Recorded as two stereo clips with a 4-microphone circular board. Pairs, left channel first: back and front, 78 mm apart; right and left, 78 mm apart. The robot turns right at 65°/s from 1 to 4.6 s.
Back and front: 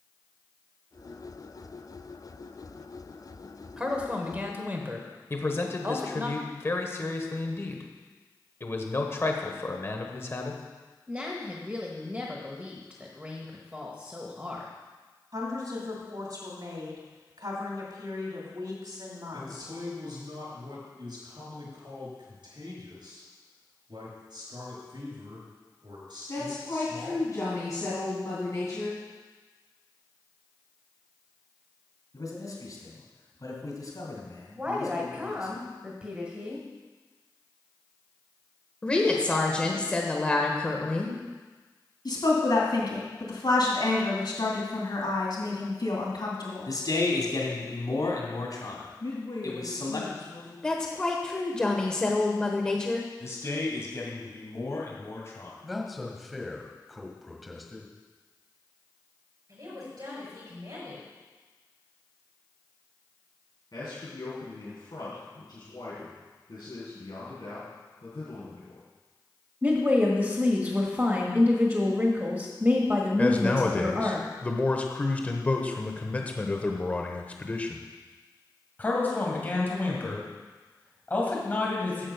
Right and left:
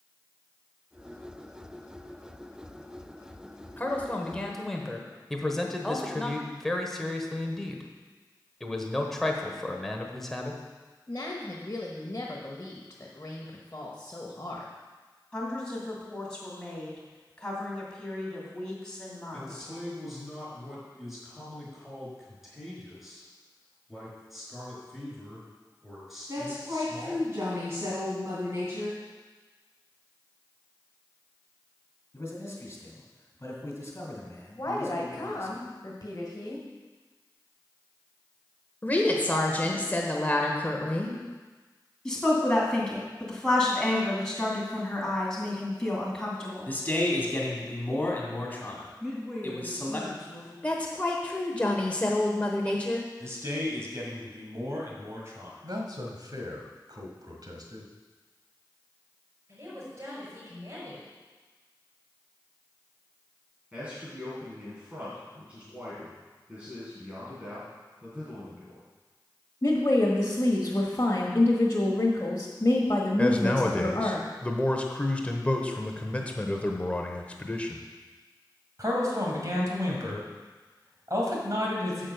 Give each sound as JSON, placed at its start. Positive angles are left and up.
{"t": 3.8, "sound": "a man speaking", "azimuth_deg": -65, "distance_m": 1.3}
{"t": 5.3, "sound": "a man speaking", "azimuth_deg": -175, "distance_m": 1.1}
{"t": 11.1, "sound": "a woman speaking", "azimuth_deg": -55, "distance_m": 1.1}
{"t": 15.3, "sound": "a woman speaking", "azimuth_deg": -10, "distance_m": 2.5}
{"t": 19.3, "sound": "a man speaking", "azimuth_deg": 0, "distance_m": 4.5}
{"t": 26.3, "sound": "a woman speaking", "azimuth_deg": 140, "distance_m": 3.0}
{"t": 32.1, "sound": "a man speaking", "azimuth_deg": -150, "distance_m": 2.5}
{"t": 34.6, "sound": "a woman speaking", "azimuth_deg": -65, "distance_m": 1.9}
{"t": 38.8, "sound": "a woman speaking", "azimuth_deg": -125, "distance_m": 1.2}
{"t": 42.0, "sound": "a woman speaking", "azimuth_deg": -170, "distance_m": 2.5}
{"t": 46.7, "sound": "a man speaking", "azimuth_deg": -155, "distance_m": 2.0}
{"t": 49.0, "sound": "a woman speaking", "azimuth_deg": 175, "distance_m": 4.0}
{"t": 50.6, "sound": "a woman speaking", "azimuth_deg": -125, "distance_m": 1.0}
{"t": 53.2, "sound": "a man speaking", "azimuth_deg": 135, "distance_m": 2.0}
{"t": 55.6, "sound": "a man speaking", "azimuth_deg": 90, "distance_m": 1.6}
{"t": 59.5, "sound": "a woman speaking", "azimuth_deg": 40, "distance_m": 5.5}
{"t": 63.7, "sound": "a man speaking", "azimuth_deg": 160, "distance_m": 3.0}
{"t": 69.6, "sound": "a woman speaking", "azimuth_deg": -50, "distance_m": 1.3}
{"t": 73.2, "sound": "a man speaking", "azimuth_deg": -140, "distance_m": 1.0}
{"t": 78.8, "sound": "a man speaking", "azimuth_deg": 120, "distance_m": 2.5}